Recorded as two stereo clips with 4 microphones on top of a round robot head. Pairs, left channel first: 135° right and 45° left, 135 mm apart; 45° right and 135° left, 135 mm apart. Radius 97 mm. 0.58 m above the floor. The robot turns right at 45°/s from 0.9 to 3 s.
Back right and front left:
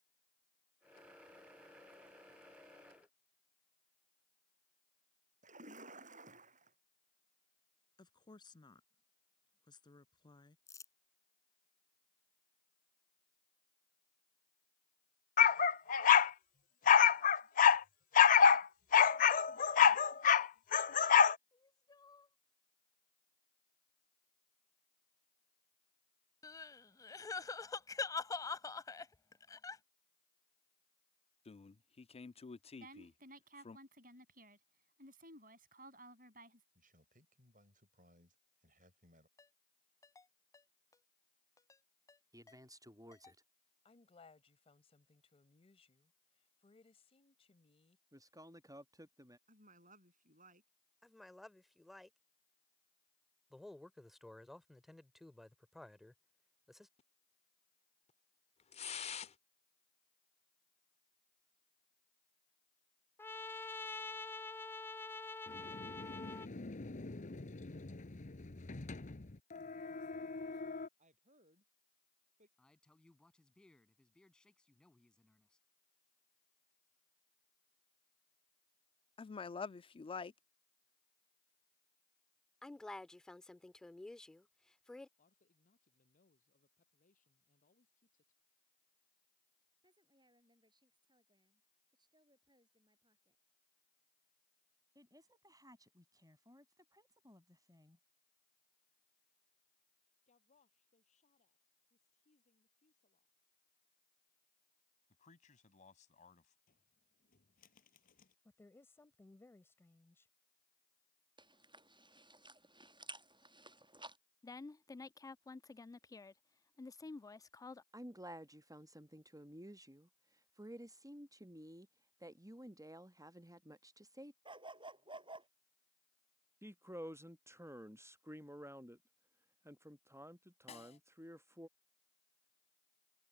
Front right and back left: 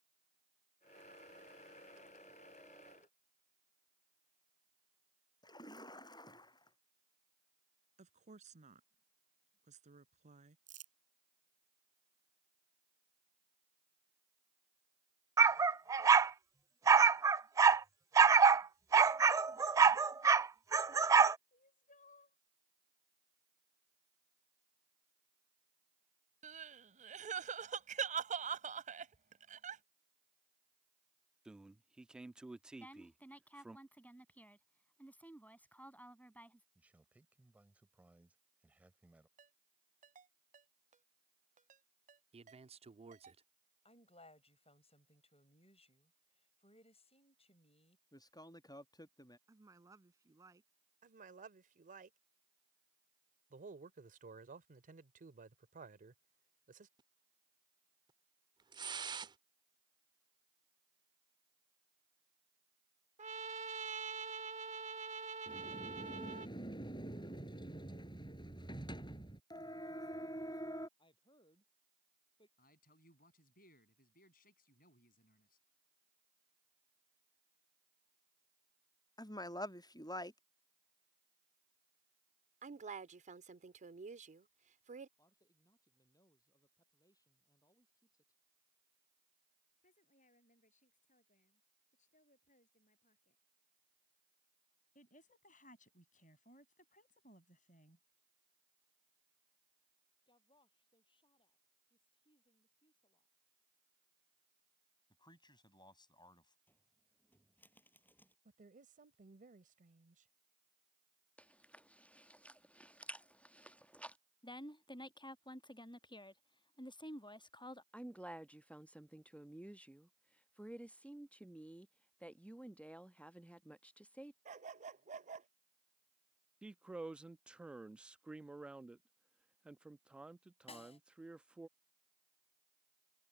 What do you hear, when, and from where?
5.4 s a splash: 15° left
8.0 s a woman speaking: 165° left
10.7 s crumpling: 160° left
15.4 s a dog barking: 160° right
21.5 s crying: 70° right
26.4 s crying: 160° left
31.4 s a man speaking: 145° right
32.8 s a woman speaking: 35° left
36.8 s a man speaking: 55° left
39.4 s a ringtone: 160° left
42.3 s a man speaking: 105° left
43.9 s a woman speaking: 90° right
48.1 s a man speaking: 5° right
49.5 s a woman speaking: 65° left
51.0 s a woman speaking: 135° left
53.5 s a man speaking: 135° left
57.0 s a splash: 170° right
63.2 s a trumpet: 155° left
65.5 s a sliding door: 105° right
69.5 s a siren: 105° right; by 70.9 s 110° right
71.0 s a woman speaking: 10° left
72.6 s a man speaking: 50° right
79.2 s a woman speaking: 100° right
82.6 s a woman speaking: 140° left
85.2 s a man speaking: 110° right
89.8 s a woman speaking: 15° right
95.0 s a woman speaking: 20° right
100.3 s a woman speaking: 100° right
105.1 s a man speaking: 105° right
106.7 s a cupboard door: 120° right
108.5 s a woman speaking: 155° left
111.4 s chewing: 30° left
114.4 s a woman speaking: 80° right
117.9 s a woman speaking: 25° left
124.5 s a dog barking: 100° left
126.6 s a man speaking: 65° left
130.7 s a snare drum: 90° right